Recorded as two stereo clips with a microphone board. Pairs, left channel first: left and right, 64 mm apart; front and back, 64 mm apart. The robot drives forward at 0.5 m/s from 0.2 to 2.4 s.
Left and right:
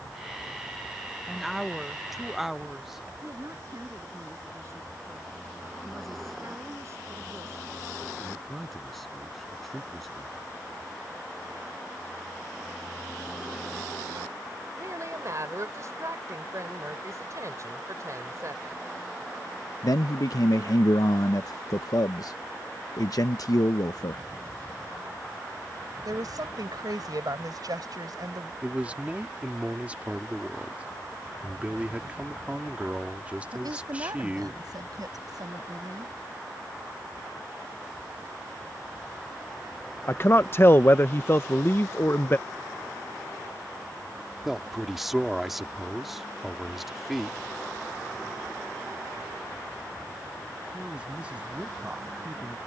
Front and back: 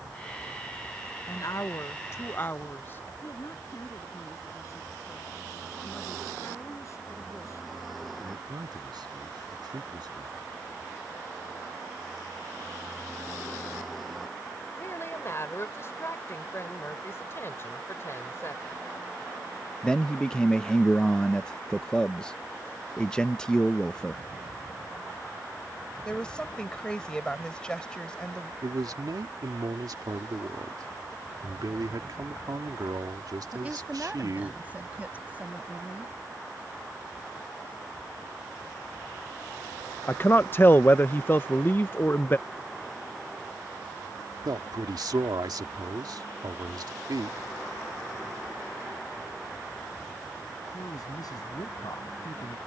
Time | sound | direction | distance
1.3 | a woman speaking | 5° right | ?
3.2 | a woman speaking | 45° right | ?
8.2 | a man speaking | 175° left | ?
14.8 | a woman speaking | 50° right | ?
19.8 | a man speaking | 80° left | ?
26.1 | a woman speaking | 75° right | ?
28.6 | a man speaking | 160° right | ?
33.5 | a woman speaking | 110° right | ?
40.1 | a man speaking | 50° left | ?
44.5 | a man speaking | straight behind | ?
50.7 | a man speaking | 20° right | ?